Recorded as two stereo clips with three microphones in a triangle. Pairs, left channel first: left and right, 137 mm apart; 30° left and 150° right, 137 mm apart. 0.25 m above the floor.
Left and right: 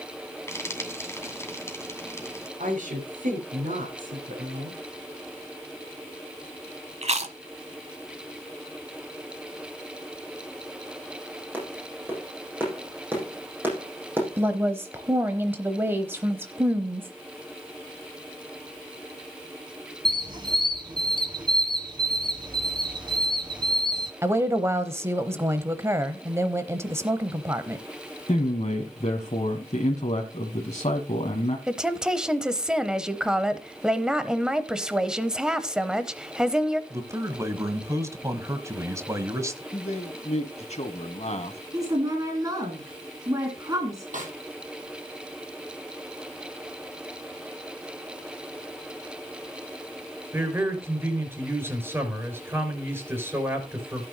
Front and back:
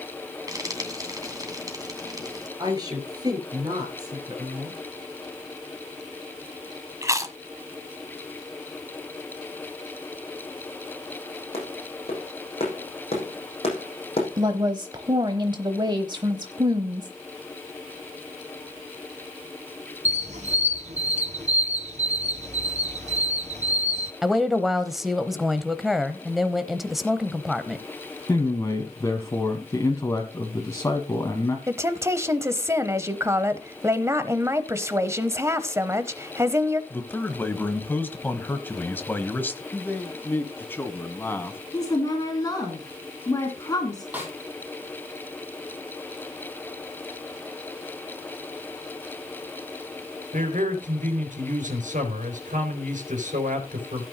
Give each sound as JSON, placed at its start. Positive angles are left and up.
{"t": 0.5, "sound": "frying", "azimuth_deg": 155, "distance_m": 2.5}
{"t": 2.6, "sound": "a woman speaking", "azimuth_deg": -90, "distance_m": 5.0}
{"t": 7.0, "sound": "chewing", "azimuth_deg": -90, "distance_m": 1.0}
{"t": 11.5, "sound": "a clap", "azimuth_deg": -15, "distance_m": 8.0}
{"t": 14.4, "sound": "a woman speaking", "azimuth_deg": -150, "distance_m": 1.0}
{"t": 20.1, "sound": "a squeak", "azimuth_deg": -140, "distance_m": 1.2}
{"t": 24.2, "sound": "a woman speaking", "azimuth_deg": -65, "distance_m": 1.0}
{"t": 28.3, "sound": "a man speaking", "azimuth_deg": 90, "distance_m": 1.6}
{"t": 31.7, "sound": "a woman speaking", "azimuth_deg": -165, "distance_m": 0.9}
{"t": 36.9, "sound": "a man speaking", "azimuth_deg": -40, "distance_m": 1.3}
{"t": 39.7, "sound": "a man speaking", "azimuth_deg": 100, "distance_m": 1.9}
{"t": 41.7, "sound": "a woman speaking", "azimuth_deg": -30, "distance_m": 2.5}
{"t": 44.1, "sound": "a snare drum", "azimuth_deg": -70, "distance_m": 6.0}
{"t": 50.3, "sound": "a man speaking", "azimuth_deg": -165, "distance_m": 4.5}